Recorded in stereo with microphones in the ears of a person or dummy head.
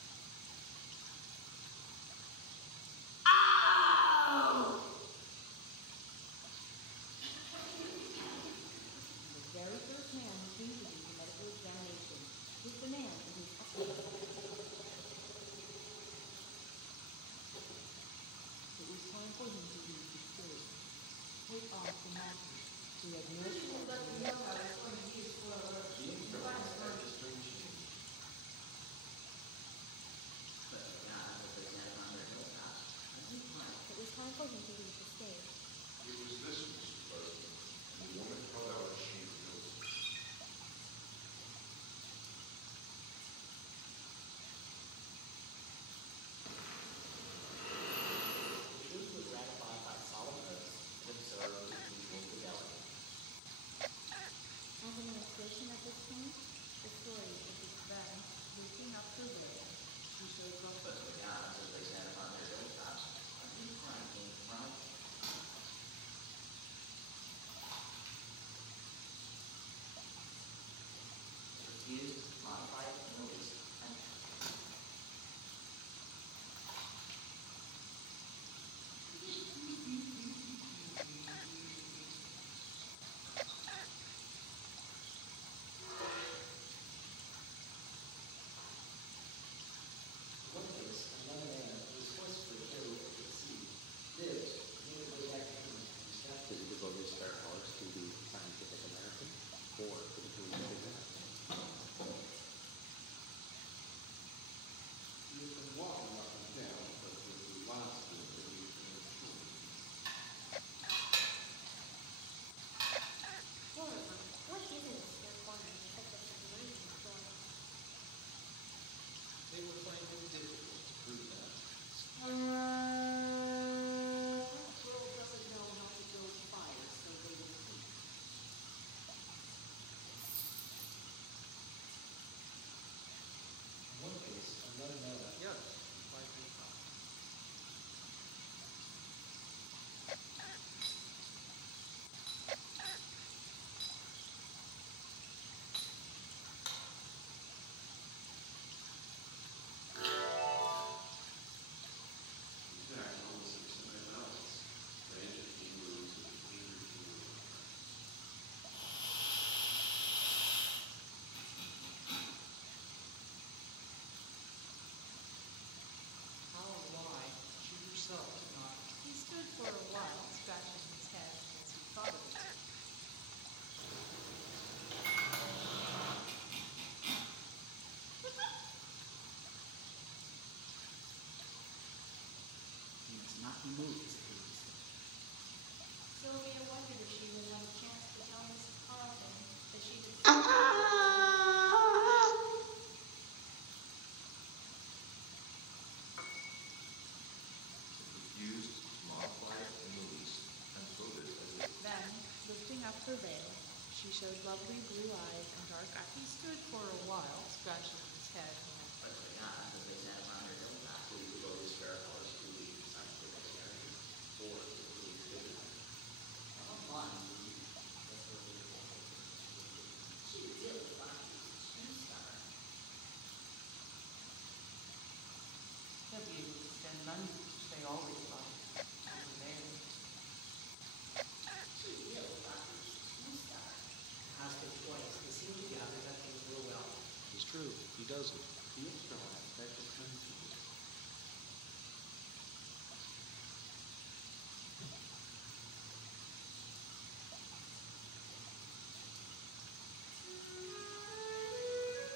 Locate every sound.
3.2 s a scream: 75° left (ahead or behind), 0.9 m
7.1 s throat clearing: 30° right (ahead or behind), 4 m
9.2 s a woman speaking: 40° left (ahead or behind), 0.6 m
13.7 s cutlery clinking: 20° left (ahead or behind), 0.6 m
18.8 s a woman speaking: 45° left (ahead or behind), 0.5 m
23.4 s a woman speaking: 35° right (ahead or behind), 4 m
26.0 s a man speaking: 20° right (ahead or behind), 3 m
30.7 s a man speaking: 70° left (ahead or behind), 1.3 m
33.9 s a woman speaking: 35° left (ahead or behind), 0.5 m
36.0 s a man speaking: 30° right (ahead or behind), 4 m
39.8 s a ringtone: 55° right (ahead or behind), 1.9 m
46.5 s breathing: 50° left (ahead or behind), 1.8 m
48.7 s a man speaking: 25° right (ahead or behind), 2 m
54.8 s a woman speaking: 15° right (ahead or behind), 0.8 m
57.9 s a woman speaking: 70° left (ahead or behind), 0.9 m
60.8 s a man speaking: 25° right (ahead or behind), 3 m
64.8 s a bell: 15° right (ahead or behind), 2.5 m
71.5 s a man speaking: 75° right (ahead or behind), 4 m
74.0 s a bell: 70° right (ahead or behind), 2.5 m
79.0 s laughter: 35° right (ahead or behind), 2.5 m
85.8 s dishes clattering: 50° left (ahead or behind), 2.0 m
90.4 s a man speaking: 15° right (ahead or behind), 3.5 m
96.5 s a man speaking: 25° left (ahead or behind), 0.8 m
100.5 s a thud: 40° left (ahead or behind), 1.9 m
105.3 s a man speaking: 45° left (ahead or behind), 2 m
110.0 s dishes clattering: 20° right (ahead or behind), 1.3 m
113.8 s a woman speaking: 15° right (ahead or behind), 1.5 m
119.5 s a man speaking: 30° right (ahead or behind), 1.2 m
122.2 s a flute: 35° left (ahead or behind), 0.9 m
124.5 s a woman speaking: 55° left (ahead or behind), 0.9 m
130.2 s a dropped coin: 20° right (ahead or behind), 1.2 m
133.9 s a man speaking: 10° left (ahead or behind), 3 m
135.4 s a man speaking: 60° right (ahead or behind), 0.6 m
140.8 s a clink: centre (ahead or behind), 0.7 m
146.7 s a clap: 65° left (ahead or behind), 1.3 m
149.9 s a chime: 45° right (ahead or behind), 2.5 m
152.7 s a man speaking: 55° right (ahead or behind), 3.5 m
158.7 s a hiss: 25° left (ahead or behind), 0.9 m
161.3 s a zipper: 30° left (ahead or behind), 2.5 m
166.5 s a woman speaking: 50° right (ahead or behind), 1.5 m
169.0 s a woman speaking: 85° right, 0.7 m
173.8 s a microwave: 75° right (ahead or behind), 2 m
176.2 s a zipper: 40° right (ahead or behind), 1.9 m
178.2 s a giggle: 45° right (ahead or behind), 0.6 m
183.1 s a man speaking: 70° right (ahead or behind), 0.7 m
186.2 s a woman speaking: 70° right (ahead or behind), 1.6 m
190.2 s a scream: 70° right (ahead or behind), 0.8 m
196.2 s a piano: 70° left (ahead or behind), 0.6 m
198.0 s a man speaking: 60° left (ahead or behind), 1.2 m
201.8 s a woman speaking: 60° right (ahead or behind), 0.6 m
206.2 s a woman speaking: 55° right (ahead or behind), 0.6 m
209.0 s a man speaking: 85° left, 1.4 m
211.1 s a man speaking: 15° right (ahead or behind), 4 m
216.5 s a man speaking: 10° right (ahead or behind), 3 m
220.2 s a woman speaking: 85° right, 2.5 m
226.1 s a woman speaking: 5° left (ahead or behind), 1.4 m
231.8 s a woman speaking: 10° right (ahead or behind), 2.5 m
234.2 s a man speaking: 60° right (ahead or behind), 2.5 m
237.3 s a man speaking: 25° right (ahead or behind), 0.6 m
238.8 s a man speaking: 20° left (ahead or behind), 0.9 m
244.8 s a whoosh: 65° left (ahead or behind), 0.6 m
250.2 s a flute: 10° right (ahead or behind), 3 m